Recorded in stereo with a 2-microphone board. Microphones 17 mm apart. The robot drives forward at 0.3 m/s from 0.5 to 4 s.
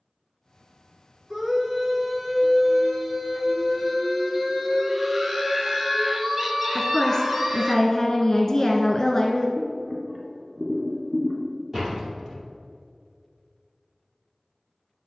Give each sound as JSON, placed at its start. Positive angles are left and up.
{"t": 1.3, "sound": "a scream", "side_deg": -15, "distance_m": 1.6}
{"t": 6.8, "sound": "a woman speaking", "side_deg": 20, "distance_m": 1.3}
{"t": 9.6, "sound": "boiling", "side_deg": -25, "distance_m": 2.0}
{"t": 11.7, "sound": "a door slam", "side_deg": -40, "distance_m": 2.5}